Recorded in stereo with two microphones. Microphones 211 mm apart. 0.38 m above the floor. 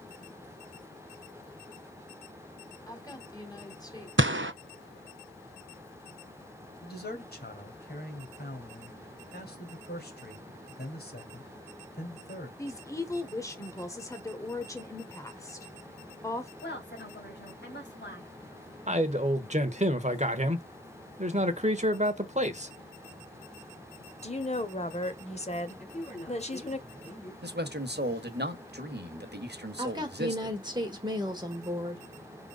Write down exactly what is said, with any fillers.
I've got the United States. A deserted child carrying the family passed through the first street, then the second, then the third. These evil wish impulses have their origin in the past. Off. Well, said Uncle Virgil, I must fly. I'd old gent him if I got him. There's not a creature about the place. Do you know, Robert, he said, that she's been a... This Western soul did not dream that the Eastern soul existed. I've got the United States mails on board.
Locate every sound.
2.9 s a woman speaking: 20° left (ahead or behind), 2.5 m
4.2 s a gunshot: 65° right (ahead or behind), 0.6 m
6.8 s a man speaking: 50° left (ahead or behind), 2 m
12.6 s a woman speaking: 15° left (ahead or behind), 1.1 m
16.6 s a woman speaking: 55° left (ahead or behind), 2.5 m
18.9 s a man speaking: 35° right (ahead or behind), 1.1 m
24.2 s a woman speaking: 30° left (ahead or behind), 1.2 m
25.8 s a woman speaking: 35° left (ahead or behind), 3 m
27.4 s a man speaking: 50° right (ahead or behind), 1.3 m
29.8 s a woman speaking: 20° right (ahead or behind), 1.3 m